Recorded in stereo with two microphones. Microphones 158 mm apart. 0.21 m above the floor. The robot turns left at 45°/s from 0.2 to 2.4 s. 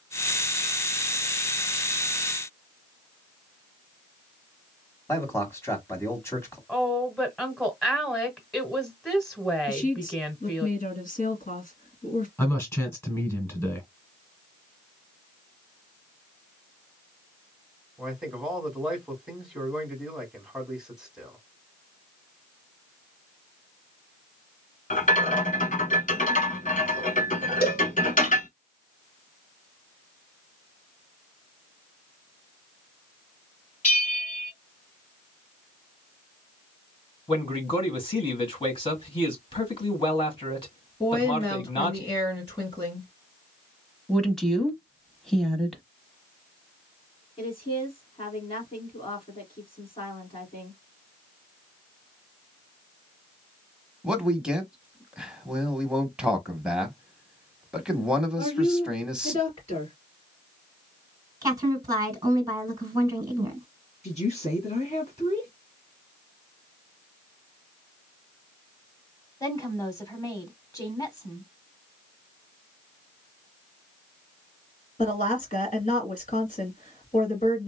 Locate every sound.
5.1 s a man speaking: 15° left (ahead or behind), 1.5 m
6.7 s a woman speaking: 5° left (ahead or behind), 1.1 m
9.7 s a woman speaking: 50° left (ahead or behind), 2.5 m
12.4 s a man speaking: 10° left (ahead or behind), 1.4 m
18.0 s a man speaking: 5° right (ahead or behind), 1.6 m
24.9 s a rattle: 55° left (ahead or behind), 1.0 m
27.6 s a cowbell: 70° left (ahead or behind), 0.8 m
33.8 s a bell: 40° left (ahead or behind), 3 m
37.3 s a man speaking: 30° left (ahead or behind), 1.8 m
41.0 s a woman speaking: 30° left (ahead or behind), 3 m
44.1 s a woman speaking: 5° left (ahead or behind), 1.0 m
47.4 s a woman speaking: 35° left (ahead or behind), 2 m
54.0 s a man speaking: 5° right (ahead or behind), 0.9 m
58.4 s a woman speaking: 35° left (ahead or behind), 2.5 m
61.4 s a woman speaking: 20° right (ahead or behind), 1.7 m
64.0 s a woman speaking: 40° left (ahead or behind), 1.7 m
69.4 s a woman speaking: 20° left (ahead or behind), 1.4 m
75.0 s a woman speaking: 50° left (ahead or behind), 2 m